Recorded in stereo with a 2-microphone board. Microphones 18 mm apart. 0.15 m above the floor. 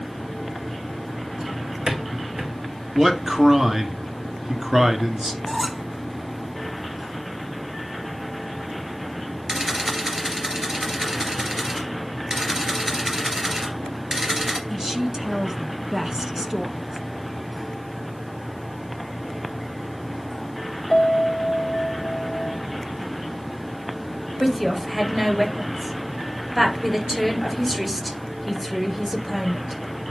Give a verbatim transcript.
What cried? He cried in And she tells the best stories. Frithiof had no weapons, but with a turn of his wrist he threw his opponent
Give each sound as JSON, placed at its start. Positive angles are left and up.
{"t": 1.4, "sound": "a drawer", "side_deg": -60, "distance_m": 2.5}
{"t": 3.0, "sound": "a man speaking", "side_deg": -25, "distance_m": 1.6}
{"t": 5.5, "sound": "a squeak", "side_deg": -10, "distance_m": 0.7}
{"t": 9.5, "sound": "a camera shutter", "side_deg": -40, "distance_m": 2.5}
{"t": 14.7, "sound": "a woman speaking", "side_deg": -35, "distance_m": 1.2}
{"t": 20.9, "sound": "a piano", "side_deg": 50, "distance_m": 0.9}
{"t": 24.4, "sound": "a woman speaking", "side_deg": -15, "distance_m": 2.5}